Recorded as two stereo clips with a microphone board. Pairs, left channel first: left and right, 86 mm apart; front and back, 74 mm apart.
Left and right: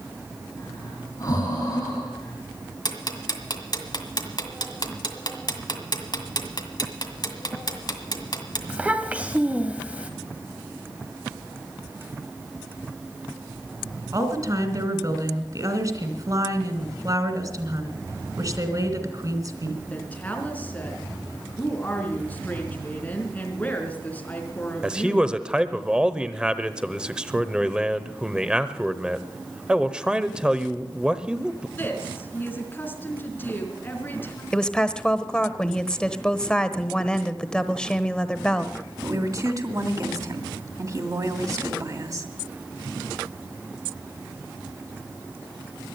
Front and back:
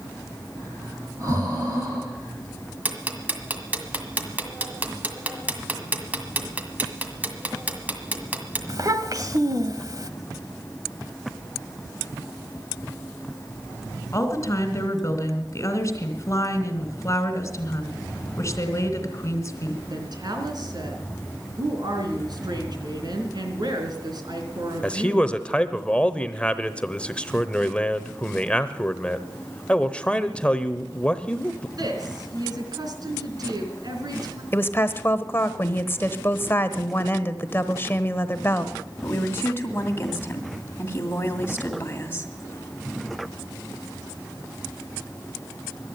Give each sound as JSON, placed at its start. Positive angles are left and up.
{"t": 0.6, "sound": "breathing", "azimuth_deg": 140, "distance_m": 10.0}
{"t": 2.9, "sound": "ticking", "azimuth_deg": 115, "distance_m": 1.8}
{"t": 8.7, "sound": "a child speaking", "azimuth_deg": -160, "distance_m": 1.2}
{"t": 14.1, "sound": "a woman speaking", "azimuth_deg": -50, "distance_m": 2.5}
{"t": 19.9, "sound": "a woman speaking", "azimuth_deg": 160, "distance_m": 3.5}
{"t": 24.8, "sound": "a man speaking", "azimuth_deg": -40, "distance_m": 0.9}
{"t": 31.8, "sound": "a woman speaking", "azimuth_deg": 155, "distance_m": 3.5}
{"t": 34.5, "sound": "a woman speaking", "azimuth_deg": 15, "distance_m": 1.0}
{"t": 39.0, "sound": "a woman speaking", "azimuth_deg": -55, "distance_m": 2.5}